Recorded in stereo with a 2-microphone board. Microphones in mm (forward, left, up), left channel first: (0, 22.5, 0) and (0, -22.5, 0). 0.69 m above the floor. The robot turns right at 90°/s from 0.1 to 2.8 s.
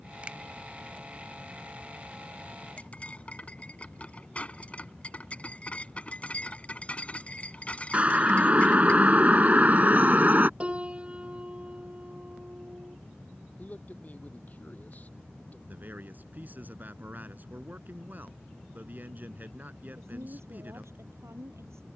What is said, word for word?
He looked at me with a curious. The various pieces of apparatus were working well, though the engine had not yet been speeded up.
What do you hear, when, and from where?
0.2 s a finger snap: 30° right (ahead or behind); by 0.4 s 15° right (ahead or behind)
2.8 s cutlery clinking: 25° left (ahead or behind); by 8.9 s 30° left (ahead or behind)
7.9 s a siren: 30° right (ahead or behind); by 10.5 s 35° right (ahead or behind)
10.6 s a piano: 25° right (ahead or behind)
13.6 s a man speaking: 35° left (ahead or behind)
15.7 s a man speaking: 40° right (ahead or behind)
20.0 s a woman speaking: 90° right